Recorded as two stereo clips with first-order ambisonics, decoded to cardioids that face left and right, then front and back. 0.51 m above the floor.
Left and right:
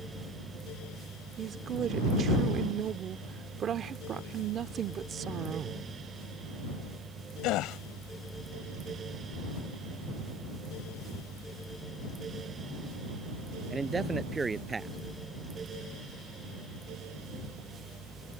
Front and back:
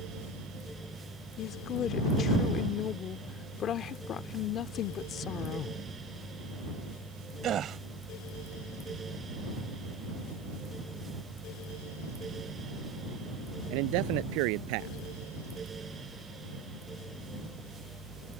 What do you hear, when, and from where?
1.4 s a woman speaking: 45° right
7.4 s a gasp: 125° left
13.7 s a man speaking: 165° right